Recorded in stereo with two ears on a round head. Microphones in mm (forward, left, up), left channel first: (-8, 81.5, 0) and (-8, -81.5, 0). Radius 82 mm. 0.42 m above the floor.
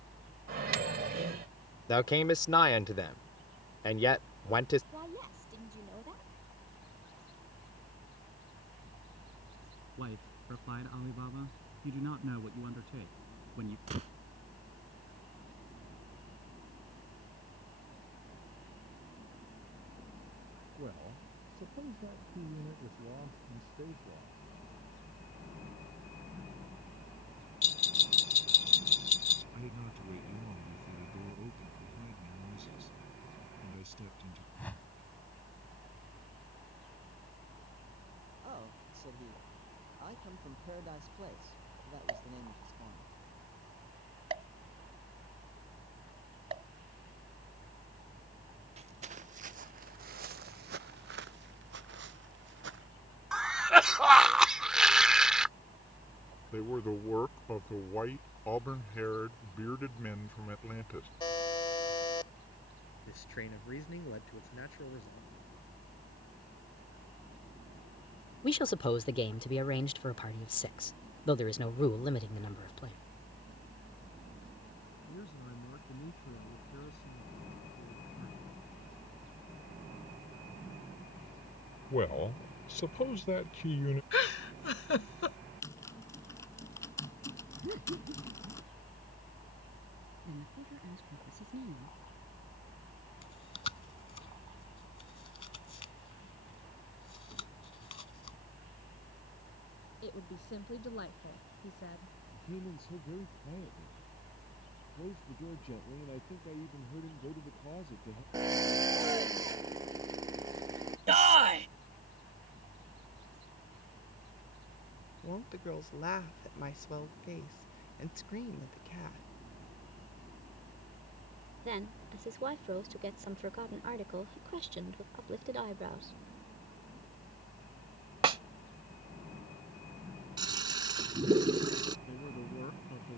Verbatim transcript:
Thou camest nigh unto them, and yet wentest. Why, yes, didn't you know that? Wife, replied Ali Baba, you do not know what you undertake when you. Well, suppose that key unit is lost in spacewalk. I did not wait long before the door opened behind me noiselessly, and I stepped into. Oh, said he, I come from Paradise Place. That was the name of his farm. They were the work of the white, auburn-haired, bearded men from Atlantis. This train of reasoning led to its natural result. We shall suppose the game to be arranged for a party of six, though there is no rule limiting the number of players. Here's how I mark the new trail with kerosene paint before the party. Well, suppose that key unit. Then the porter asked what was his name. It would be simply delightful, he said. He came in so very quietly. Closed the door gently, and I think I even heard him go to the closet to help. Die! Won't the girls laugh at my swelled face and scream at the cat? Then, as his wife rose to get some forgotten article, he questioned with uplifted eyebrows. They were the work of the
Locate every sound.
0.5 s a microwave: 55° right (ahead or behind)
1.9 s a man speaking: 20° left (ahead or behind)
4.9 s a woman speaking: 20° right (ahead or behind)
10.0 s a man speaking: 75° right (ahead or behind)
13.9 s a gunshot: 40° right (ahead or behind)
20.8 s a man speaking: 45° right (ahead or behind)
27.6 s a bell: 40° left (ahead or behind)
29.5 s a man speaking: 35° right (ahead or behind)
34.5 s a whoosh: 10° left (ahead or behind)
38.4 s a man speaking: 30° right (ahead or behind)
42.1 s a pop: 30° right (ahead or behind)
48.8 s footsteps: 35° right (ahead or behind); by 52.9 s 75° right (ahead or behind)
53.3 s a cough: 5° right (ahead or behind)
56.5 s a man speaking: 10° left (ahead or behind)
61.2 s a buzzer: 25° left (ahead or behind)
63.1 s a man speaking: 80° left
68.4 s a man speaking: 30° left (ahead or behind)
75.1 s a man speaking: 65° left (ahead or behind)
81.9 s a man speaking: 40° left (ahead or behind)
84.1 s a giggle: 65° left (ahead or behind)
85.6 s typing on a keyboard: 15° left (ahead or behind)
87.6 s laughter: 50° right (ahead or behind)
90.2 s a woman speaking: 75° right (ahead or behind)
93.2 s chewing: 30° left (ahead or behind)
100.0 s a woman speaking: 60° left (ahead or behind)
102.3 s a man speaking: 30° left (ahead or behind)
108.3 s a drill: 20° right (ahead or behind)
111.1 s a shout: 40° right (ahead or behind)
115.2 s a woman speaking: 45° left (ahead or behind)
121.6 s a woman speaking: 40° right (ahead or behind)
128.2 s a snare drum: 30° right (ahead or behind)
130.4 s a toilet flushing: 25° right (ahead or behind)
132.1 s a man speaking: 35° left (ahead or behind)